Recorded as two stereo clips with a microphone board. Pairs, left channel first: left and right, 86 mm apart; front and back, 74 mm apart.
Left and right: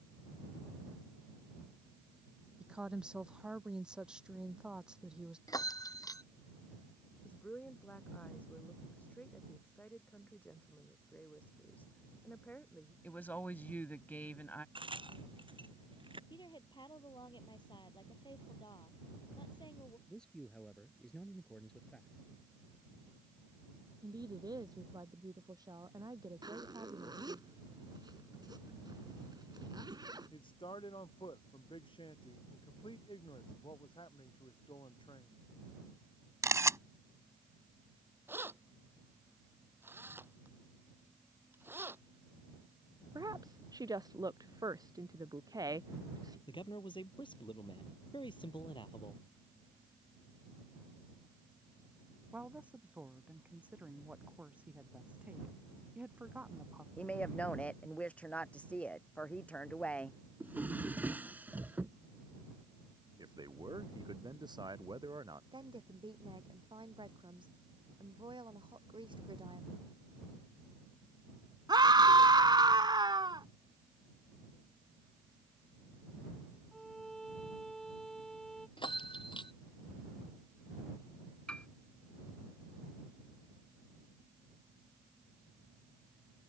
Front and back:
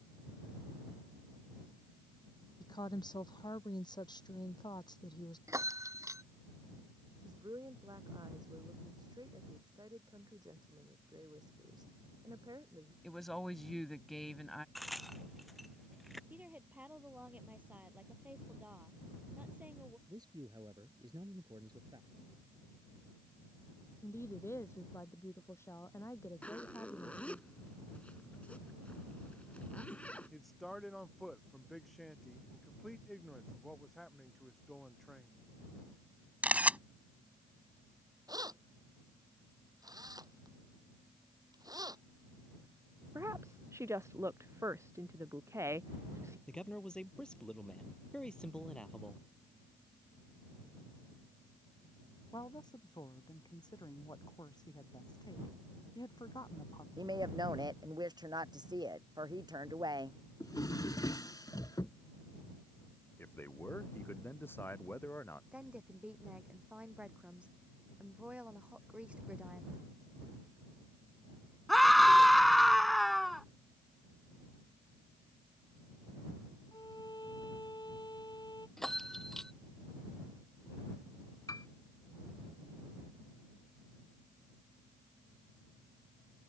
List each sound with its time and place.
2.6 s a woman speaking: 10° right
5.5 s a bell: 135° left
7.2 s a woman speaking: 160° left
13.0 s a woman speaking: 80° left
14.8 s a crack: 90° right
16.3 s a woman speaking: 110° left
20.1 s a man speaking: 170° left
24.0 s a woman speaking: 55° right
26.4 s a zipper: 70° right
30.3 s a man speaking: 85° left
36.4 s a camera shutter: 120° right
38.3 s keys jangling: 155° right
43.1 s a woman speaking: 135° right
46.5 s a man speaking: 75° left
52.3 s a woman speaking: 15° right
57.0 s a woman speaking: 165° left
60.4 s a drawer: 25° right
63.2 s a man speaking: 60° right
65.5 s a woman speaking: 110° right
71.7 s a scream: 90° right
76.7 s a violin: 5° left
78.8 s a bell: 85° left
81.5 s a piano: 15° left